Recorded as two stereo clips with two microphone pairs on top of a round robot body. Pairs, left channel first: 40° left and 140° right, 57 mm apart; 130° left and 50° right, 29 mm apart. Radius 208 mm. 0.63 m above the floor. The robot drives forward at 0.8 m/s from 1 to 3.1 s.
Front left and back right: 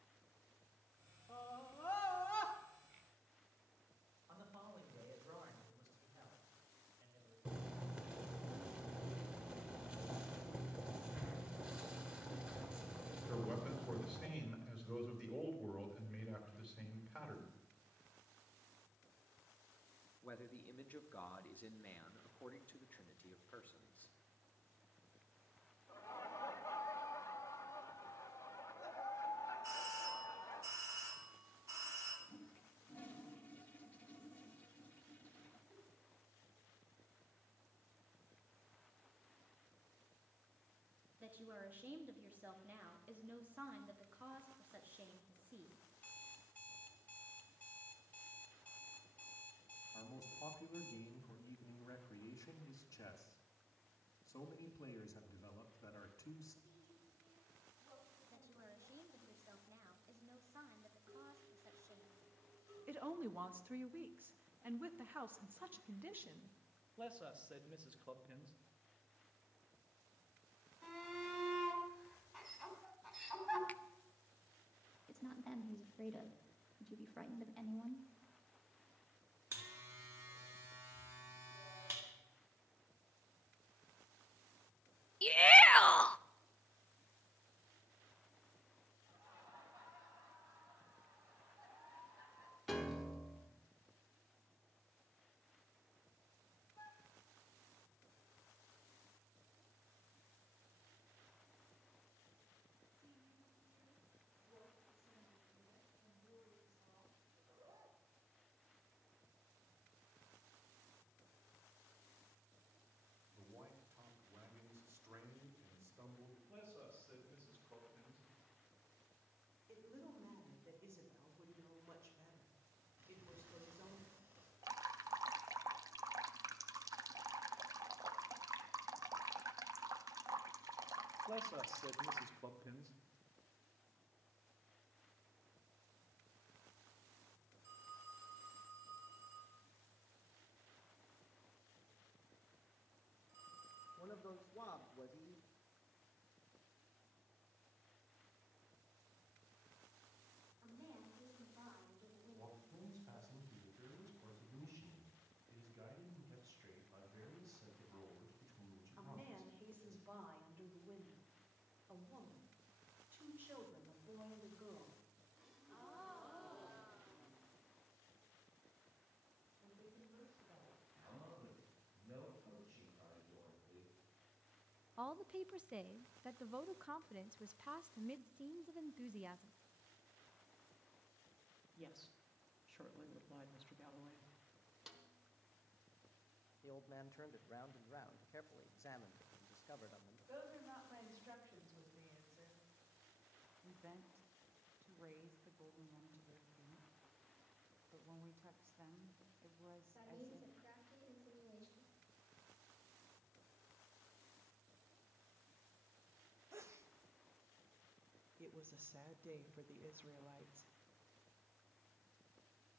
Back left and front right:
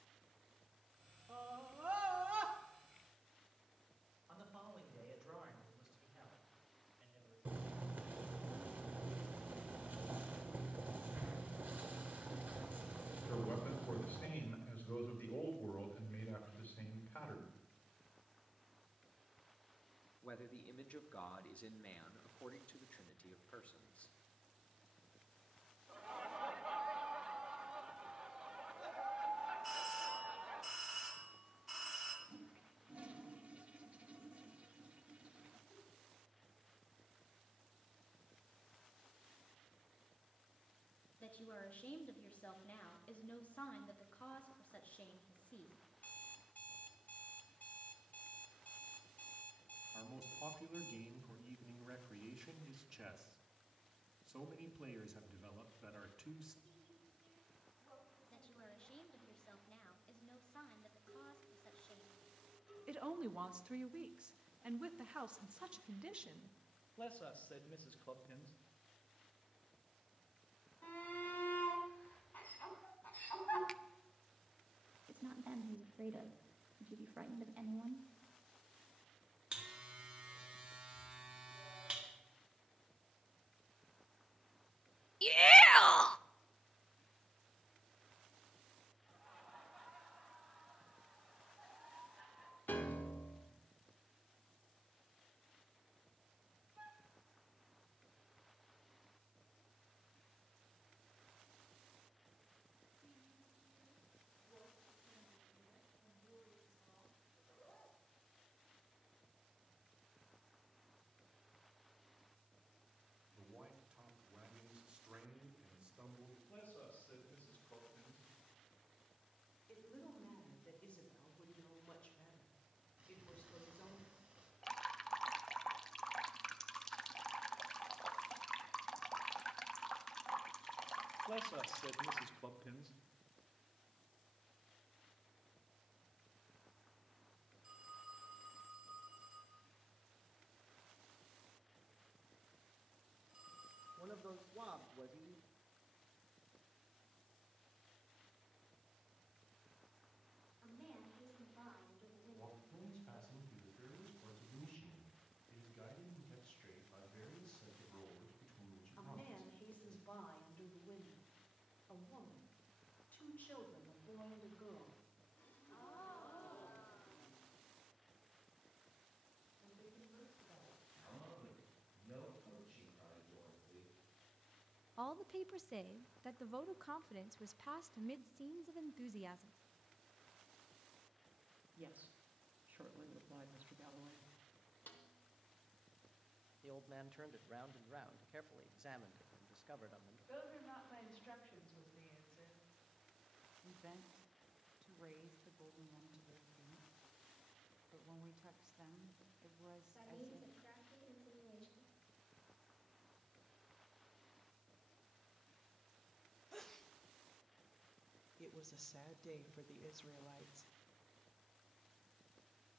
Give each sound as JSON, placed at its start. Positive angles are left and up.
{"t": 1.3, "sound": "a scream", "azimuth_deg": -15, "distance_m": 2.5}
{"t": 4.3, "sound": "a man speaking", "azimuth_deg": -120, "distance_m": 5.5}
{"t": 7.5, "sound": "boiling", "azimuth_deg": -70, "distance_m": 2.0}
{"t": 13.3, "sound": "a man speaking", "azimuth_deg": 150, "distance_m": 4.0}
{"t": 20.2, "sound": "a man speaking", "azimuth_deg": 100, "distance_m": 1.4}
{"t": 25.9, "sound": "laughter", "azimuth_deg": 20, "distance_m": 1.8}
{"t": 29.6, "sound": "a doorbell", "azimuth_deg": -130, "distance_m": 3.5}
{"t": 32.3, "sound": "a toilet flushing", "azimuth_deg": -20, "distance_m": 1.3}
{"t": 35.7, "sound": "a giggle", "azimuth_deg": 145, "distance_m": 3.5}
{"t": 41.2, "sound": "a woman speaking", "azimuth_deg": 165, "distance_m": 1.7}
{"t": 45.9, "sound": "an alarm clock", "azimuth_deg": 105, "distance_m": 1.7}
{"t": 49.9, "sound": "a man speaking", "azimuth_deg": 30, "distance_m": 1.7}
{"t": 56.6, "sound": "a woman speaking", "azimuth_deg": -155, "distance_m": 7.0}
{"t": 58.3, "sound": "a woman speaking", "azimuth_deg": -165, "distance_m": 1.9}
{"t": 61.1, "sound": "dishes clattering", "azimuth_deg": -110, "distance_m": 9.0}
{"t": 62.9, "sound": "a woman speaking", "azimuth_deg": -95, "distance_m": 1.2}
{"t": 67.0, "sound": "a man speaking", "azimuth_deg": 160, "distance_m": 1.8}
{"t": 70.8, "sound": "a shout", "azimuth_deg": 140, "distance_m": 4.5}
{"t": 73.7, "sound": "a finger snap", "azimuth_deg": 80, "distance_m": 0.7}
{"t": 75.1, "sound": "a woman speaking", "azimuth_deg": -50, "distance_m": 1.3}
{"t": 79.5, "sound": "a buzzer", "azimuth_deg": -105, "distance_m": 3.5}
{"t": 85.2, "sound": "a shout", "azimuth_deg": 100, "distance_m": 0.5}
{"t": 89.0, "sound": "laughter", "azimuth_deg": -145, "distance_m": 4.5}
{"t": 92.7, "sound": "a piano", "azimuth_deg": 130, "distance_m": 1.2}
{"t": 96.8, "sound": "a flute", "azimuth_deg": 15, "distance_m": 0.6}
{"t": 103.0, "sound": "a woman speaking", "azimuth_deg": -130, "distance_m": 7.0}
{"t": 107.4, "sound": "a zipper", "azimuth_deg": -165, "distance_m": 1.5}
{"t": 113.3, "sound": "a man speaking", "azimuth_deg": -100, "distance_m": 3.0}
{"t": 116.5, "sound": "a man speaking", "azimuth_deg": 170, "distance_m": 5.5}
{"t": 119.7, "sound": "a woman speaking", "azimuth_deg": -175, "distance_m": 3.5}
{"t": 123.0, "sound": "crumpling", "azimuth_deg": -90, "distance_m": 3.5}
{"t": 124.6, "sound": "dripping", "azimuth_deg": -150, "distance_m": 0.7}
{"t": 131.3, "sound": "a man speaking", "azimuth_deg": -125, "distance_m": 1.5}
{"t": 137.6, "sound": "a phone ringing", "azimuth_deg": -110, "distance_m": 4.0}
{"t": 144.0, "sound": "a man speaking", "azimuth_deg": 0, "distance_m": 1.4}
{"t": 150.6, "sound": "a woman speaking", "azimuth_deg": -140, "distance_m": 5.5}
{"t": 152.3, "sound": "a man speaking", "azimuth_deg": -160, "distance_m": 4.5}
{"t": 159.0, "sound": "a woman speaking", "azimuth_deg": 170, "distance_m": 3.5}
{"t": 165.4, "sound": "a gasp", "azimuth_deg": 135, "distance_m": 0.6}
{"t": 169.6, "sound": "a woman speaking", "azimuth_deg": -160, "distance_m": 4.5}
{"t": 170.9, "sound": "a man speaking", "azimuth_deg": -150, "distance_m": 5.5}
{"t": 175.0, "sound": "a woman speaking", "azimuth_deg": -115, "distance_m": 0.6}
{"t": 181.8, "sound": "a woman speaking", "azimuth_deg": -55, "distance_m": 1.3}
{"t": 184.9, "sound": "a snare drum", "azimuth_deg": 135, "distance_m": 1.0}
{"t": 186.6, "sound": "a man speaking", "azimuth_deg": 20, "distance_m": 1.0}
{"t": 190.3, "sound": "a woman speaking", "azimuth_deg": -160, "distance_m": 4.5}
{"t": 193.6, "sound": "a woman speaking", "azimuth_deg": -105, "distance_m": 1.8}
{"t": 199.9, "sound": "a woman speaking", "azimuth_deg": -150, "distance_m": 4.0}
{"t": 206.5, "sound": "a sneeze", "azimuth_deg": -145, "distance_m": 1.2}
{"t": 208.4, "sound": "a woman speaking", "azimuth_deg": -145, "distance_m": 1.3}